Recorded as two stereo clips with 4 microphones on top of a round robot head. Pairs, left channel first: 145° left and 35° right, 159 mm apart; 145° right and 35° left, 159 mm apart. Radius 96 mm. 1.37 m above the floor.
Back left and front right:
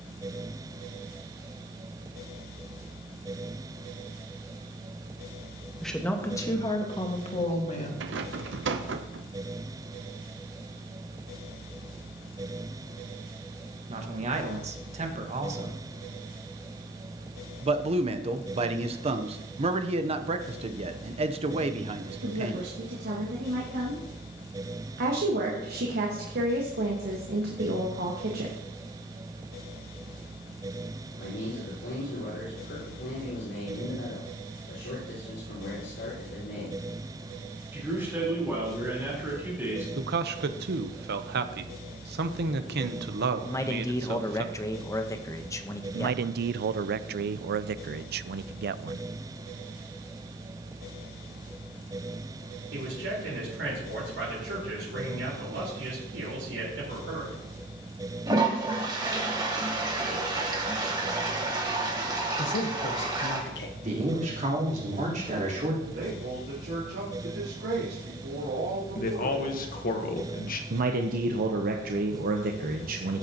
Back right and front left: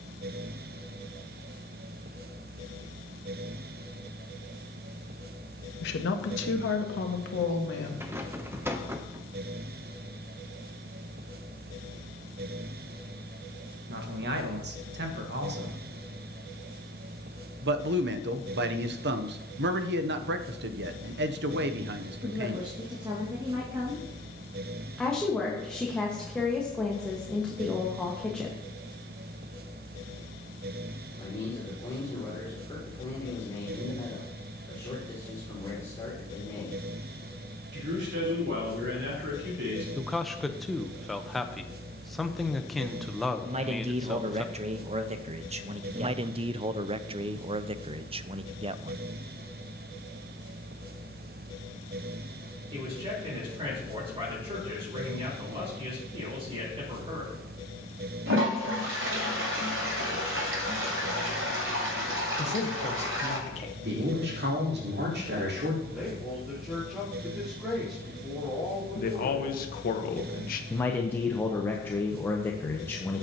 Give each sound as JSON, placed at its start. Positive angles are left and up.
{"t": 5.8, "sound": "a woman speaking", "azimuth_deg": -125, "distance_m": 1.3}
{"t": 8.0, "sound": "a rattle", "azimuth_deg": -45, "distance_m": 0.7}
{"t": 13.9, "sound": "a man speaking", "azimuth_deg": 15, "distance_m": 1.4}
{"t": 17.6, "sound": "a man speaking", "azimuth_deg": 20, "distance_m": 0.7}
{"t": 22.2, "sound": "a woman speaking", "azimuth_deg": -30, "distance_m": 1.8}
{"t": 25.0, "sound": "a woman speaking", "azimuth_deg": -60, "distance_m": 1.4}
{"t": 31.2, "sound": "a man speaking", "azimuth_deg": 140, "distance_m": 4.5}
{"t": 37.7, "sound": "a man speaking", "azimuth_deg": 45, "distance_m": 4.0}
{"t": 40.0, "sound": "a man speaking", "azimuth_deg": -60, "distance_m": 0.8}
{"t": 43.5, "sound": "a man speaking", "azimuth_deg": 75, "distance_m": 0.9}
{"t": 45.9, "sound": "a man speaking", "azimuth_deg": -20, "distance_m": 0.5}
{"t": 52.7, "sound": "a man speaking", "azimuth_deg": -25, "distance_m": 4.0}
{"t": 58.3, "sound": "a toilet flushing", "azimuth_deg": 30, "distance_m": 1.9}
{"t": 62.4, "sound": "a man speaking", "azimuth_deg": 160, "distance_m": 1.0}
{"t": 63.8, "sound": "a man speaking", "azimuth_deg": 15, "distance_m": 3.5}
{"t": 65.9, "sound": "a man speaking", "azimuth_deg": -55, "distance_m": 3.5}
{"t": 69.0, "sound": "a man speaking", "azimuth_deg": 180, "distance_m": 1.2}
{"t": 70.7, "sound": "a man speaking", "azimuth_deg": -70, "distance_m": 0.8}